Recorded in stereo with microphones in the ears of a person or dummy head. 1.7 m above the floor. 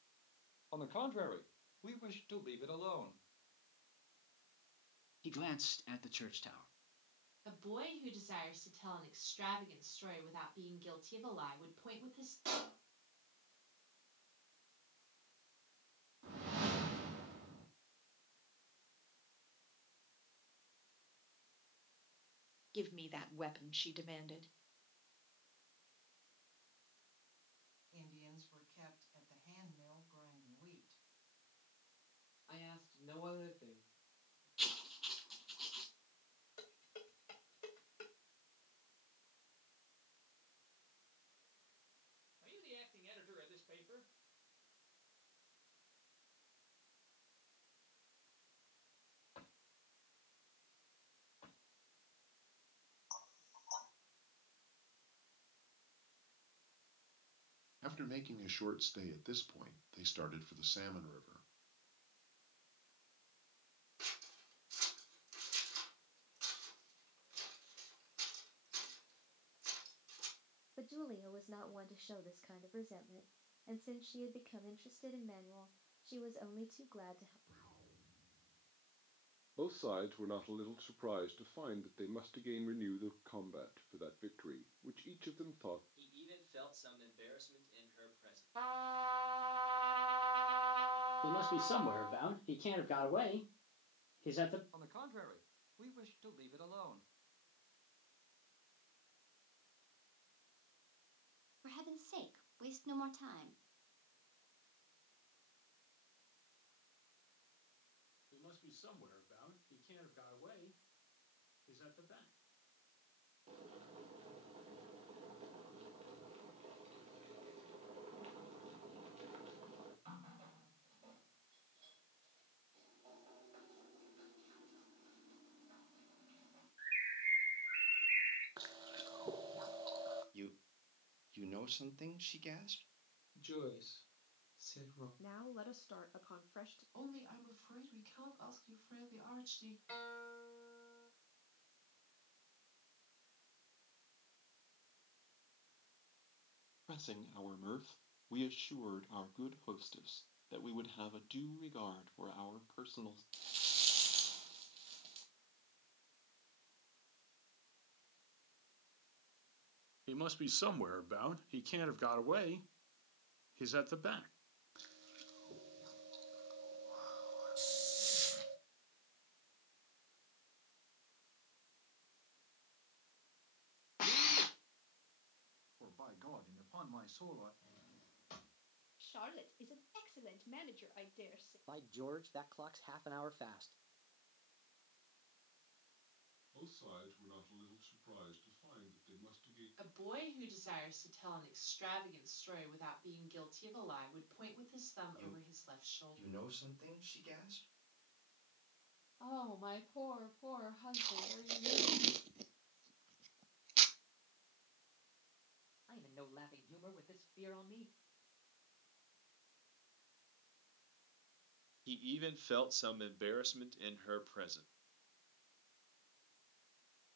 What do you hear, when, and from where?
0.7 s a man speaking: 35° left (ahead or behind), 0.9 m; by 3.2 s 70° left (ahead or behind), 1.9 m
5.2 s a man speaking: 70° left (ahead or behind), 1.0 m
7.5 s a woman speaking: 60° right (ahead or behind), 2.5 m
12.4 s a pop: 50° right (ahead or behind), 4.5 m
16.2 s a whoosh: 55° right (ahead or behind), 1.7 m
22.7 s a woman speaking: 10° left (ahead or behind), 1.2 m
27.9 s a woman speaking: 80° right, 5 m
32.5 s a man speaking: 20° left (ahead or behind), 2 m
34.6 s writing: 5° left (ahead or behind), 0.9 m
36.6 s dishes clattering: 35° left (ahead or behind), 3.5 m
42.4 s a man speaking: 40° right (ahead or behind), 2.5 m
49.4 s a drawer: 40° left (ahead or behind), 2.5 m
53.1 s knocking: 70° left (ahead or behind), 1.0 m
57.8 s a man speaking: 45° right (ahead or behind), 1.2 m
64.0 s scissors: 80° right, 4.5 m
70.8 s a woman speaking: 10° right (ahead or behind), 0.9 m
77.5 s an explosion: 70° right (ahead or behind), 3.5 m
79.6 s a man speaking: 5° right (ahead or behind), 0.7 m
86.0 s a man speaking: 55° right (ahead or behind), 4 m
88.5 s a trumpet: 30° right (ahead or behind), 1.2 m
91.2 s a man speaking: 35° left (ahead or behind), 1.1 m
94.7 s a man speaking: 60° right (ahead or behind), 0.9 m
101.6 s a woman speaking: 80° right, 1.5 m
108.3 s a man speaking: 60° left (ahead or behind), 2.5 m
113.5 s boiling: 35° right (ahead or behind), 1.2 m
120.0 s a running tap: 30° right (ahead or behind), 3.5 m
126.8 s a bird: 25° right (ahead or behind), 3 m
128.6 s chewing: 20° right (ahead or behind), 0.5 m
130.3 s a man speaking: 40° right (ahead or behind), 1.0 m
133.3 s a woman speaking: 45° left (ahead or behind), 2.0 m
135.2 s a woman speaking: 80° left, 0.7 m
136.9 s a woman speaking: 75° right (ahead or behind), 5 m
139.9 s a guitar: centre (ahead or behind), 1.7 m
146.9 s a man speaking: 35° left (ahead or behind), 1.0 m
153.3 s a rattle: 30° right (ahead or behind), 0.9 m
160.1 s a man speaking: 85° right, 0.7 m
164.8 s chewing: 55° right (ahead or behind), 1.1 m
167.6 s a hiss: 50° right (ahead or behind), 0.7 m
174.0 s a drill: 40° left (ahead or behind), 1.3 m
175.8 s a man speaking: 65° right (ahead or behind), 1.2 m
177.6 s a drawer: 40° left (ahead or behind), 1.1 m
179.0 s a woman speaking: 50° left (ahead or behind), 1.6 m
181.7 s a man speaking: 25° right (ahead or behind), 0.6 m
186.5 s a man speaking: 65° right (ahead or behind), 4.5 m
189.8 s a woman speaking: 75° right (ahead or behind), 4.5 m
195.2 s a man speaking: 70° right (ahead or behind), 2.5 m
199.2 s a woman speaking: 30° left (ahead or behind), 1.4 m
200.9 s tape being pulled: 30° right (ahead or behind), 0.5 m
205.9 s a man speaking: 10° left (ahead or behind), 1.4 m
211.9 s a man speaking: 60° right (ahead or behind), 0.7 m